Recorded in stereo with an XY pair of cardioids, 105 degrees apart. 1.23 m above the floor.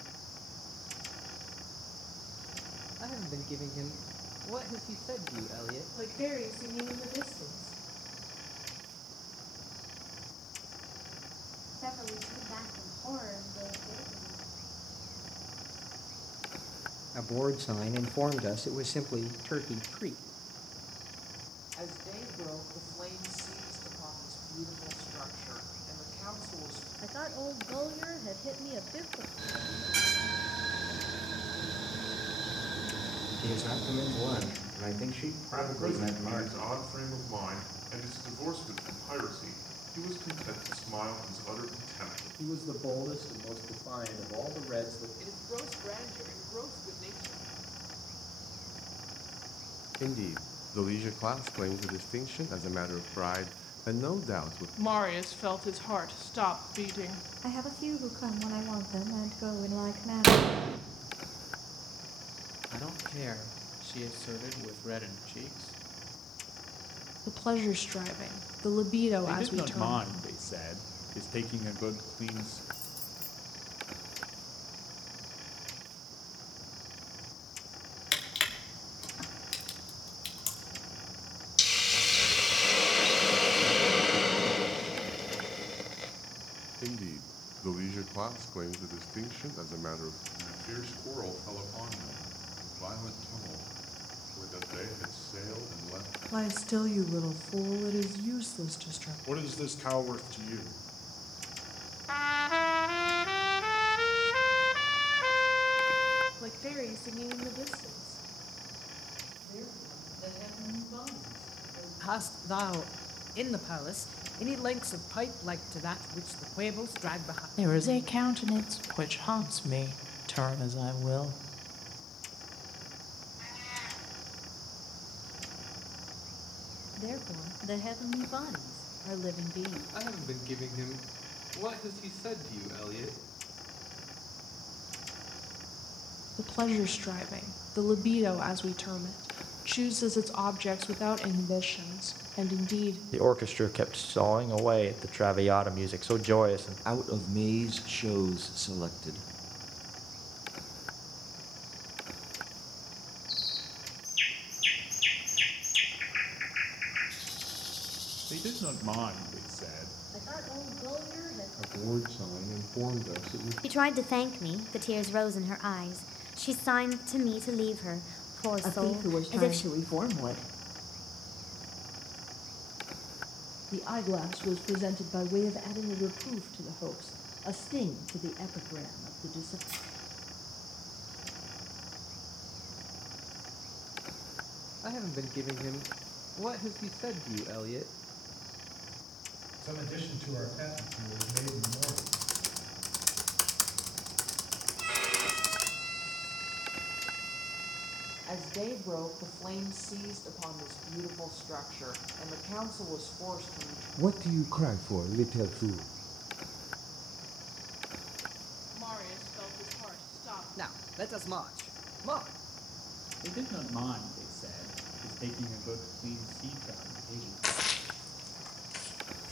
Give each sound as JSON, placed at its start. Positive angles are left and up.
{"t": 3.0, "sound": "a man speaking", "azimuth_deg": -20, "distance_m": 0.7}
{"t": 6.0, "sound": "a woman speaking", "azimuth_deg": 15, "distance_m": 2.5}
{"t": 11.7, "sound": "a woman speaking", "azimuth_deg": -15, "distance_m": 2.5}
{"t": 17.1, "sound": "a man speaking", "azimuth_deg": 10, "distance_m": 0.9}
{"t": 21.8, "sound": "a woman speaking", "azimuth_deg": 15, "distance_m": 2.5}
{"t": 27.0, "sound": "a woman speaking", "azimuth_deg": -30, "distance_m": 0.9}
{"t": 29.4, "sound": "a bell", "azimuth_deg": -70, "distance_m": 3.5}
{"t": 33.4, "sound": "a man speaking", "azimuth_deg": -5, "distance_m": 3.0}
{"t": 35.5, "sound": "a man speaking", "azimuth_deg": -60, "distance_m": 3.5}
{"t": 42.4, "sound": "a man speaking", "azimuth_deg": 10, "distance_m": 2.5}
{"t": 45.2, "sound": "a woman speaking", "azimuth_deg": 0, "distance_m": 3.5}
{"t": 50.0, "sound": "a man speaking", "azimuth_deg": 65, "distance_m": 0.6}
{"t": 54.8, "sound": "a woman speaking", "azimuth_deg": 55, "distance_m": 0.8}
{"t": 57.4, "sound": "a woman speaking", "azimuth_deg": -60, "distance_m": 0.8}
{"t": 60.2, "sound": "a door slam", "azimuth_deg": -50, "distance_m": 0.9}
{"t": 62.7, "sound": "a man speaking", "azimuth_deg": 45, "distance_m": 1.3}
{"t": 67.3, "sound": "a woman speaking", "azimuth_deg": 45, "distance_m": 0.8}
{"t": 69.3, "sound": "a man speaking", "azimuth_deg": 60, "distance_m": 0.9}
{"t": 72.7, "sound": "keys jangling", "azimuth_deg": 35, "distance_m": 1.1}
{"t": 78.1, "sound": "crushing", "azimuth_deg": 45, "distance_m": 1.5}
{"t": 81.6, "sound": "a hiss", "azimuth_deg": 25, "distance_m": 1.0}
{"t": 86.8, "sound": "a man speaking", "azimuth_deg": -20, "distance_m": 0.8}
{"t": 90.4, "sound": "a man speaking", "azimuth_deg": 0, "distance_m": 3.0}
{"t": 96.3, "sound": "a woman speaking", "azimuth_deg": 5, "distance_m": 1.2}
{"t": 99.3, "sound": "a man speaking", "azimuth_deg": 45, "distance_m": 1.6}
{"t": 102.1, "sound": "a trumpet", "azimuth_deg": 15, "distance_m": 0.5}
{"t": 106.4, "sound": "a woman speaking", "azimuth_deg": 10, "distance_m": 1.7}
{"t": 109.4, "sound": "a woman speaking", "azimuth_deg": -70, "distance_m": 5.5}
{"t": 112.0, "sound": "a man speaking", "azimuth_deg": 50, "distance_m": 0.6}
{"t": 117.6, "sound": "a woman speaking", "azimuth_deg": 45, "distance_m": 0.9}
{"t": 123.4, "sound": "a cat meowing", "azimuth_deg": 60, "distance_m": 2.5}
{"t": 127.0, "sound": "a woman speaking", "azimuth_deg": 60, "distance_m": 0.9}
{"t": 129.9, "sound": "a man speaking", "azimuth_deg": 40, "distance_m": 2.5}
{"t": 136.4, "sound": "a woman speaking", "azimuth_deg": 50, "distance_m": 1.1}
{"t": 143.1, "sound": "a man speaking", "azimuth_deg": -35, "distance_m": 0.6}
{"t": 146.8, "sound": "a man speaking", "azimuth_deg": -15, "distance_m": 0.7}
{"t": 153.3, "sound": "a bird", "azimuth_deg": 30, "distance_m": 2.0}
{"t": 158.3, "sound": "a man speaking", "azimuth_deg": -65, "distance_m": 1.2}
{"t": 160.1, "sound": "a woman speaking", "azimuth_deg": 15, "distance_m": 4.0}
{"t": 161.6, "sound": "a man speaking", "azimuth_deg": -25, "distance_m": 1.3}
{"t": 163.6, "sound": "a woman speaking", "azimuth_deg": 55, "distance_m": 0.6}
{"t": 168.6, "sound": "a woman speaking", "azimuth_deg": 55, "distance_m": 0.7}
{"t": 173.7, "sound": "a woman speaking", "azimuth_deg": 35, "distance_m": 0.7}
{"t": 179.7, "sound": "a thud", "azimuth_deg": -50, "distance_m": 4.0}
{"t": 184.8, "sound": "a man speaking", "azimuth_deg": 5, "distance_m": 0.5}
{"t": 189.6, "sound": "a man speaking", "azimuth_deg": -65, "distance_m": 5.5}
{"t": 191.2, "sound": "typing on a keyboard", "azimuth_deg": 10, "distance_m": 0.6}
{"t": 194.8, "sound": "a violin", "azimuth_deg": -70, "distance_m": 4.5}
{"t": 198.3, "sound": "a woman speaking", "azimuth_deg": 0, "distance_m": 1.1}
{"t": 204.0, "sound": "a man speaking", "azimuth_deg": -50, "distance_m": 0.5}
{"t": 208.7, "sound": "a woman speaking", "azimuth_deg": 50, "distance_m": 3.0}
{"t": 210.6, "sound": "a man speaking", "azimuth_deg": -40, "distance_m": 0.8}
{"t": 213.2, "sound": "a man speaking", "azimuth_deg": -25, "distance_m": 1.6}
{"t": 217.4, "sound": "a splash", "azimuth_deg": 45, "distance_m": 1.1}